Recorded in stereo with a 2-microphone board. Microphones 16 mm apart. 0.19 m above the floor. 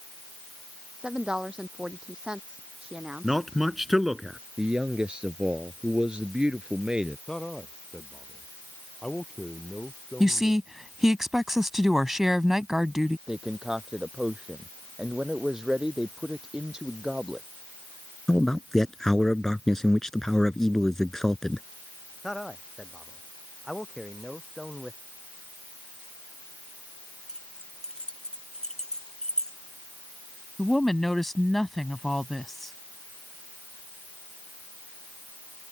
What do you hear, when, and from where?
1.0 s a woman speaking: 60° right (ahead or behind)
3.2 s a man speaking: 15° right (ahead or behind)
4.6 s a man speaking: 65° right (ahead or behind)
7.3 s a man speaking: 45° left (ahead or behind)
10.2 s a woman speaking: 25° right (ahead or behind)
13.3 s a man speaking: 40° right (ahead or behind)
18.3 s a man speaking: 30° left (ahead or behind)
22.2 s a man speaking: 20° left (ahead or behind)
27.3 s keys jangling: 40° left (ahead or behind)
30.6 s a woman speaking: 20° left (ahead or behind)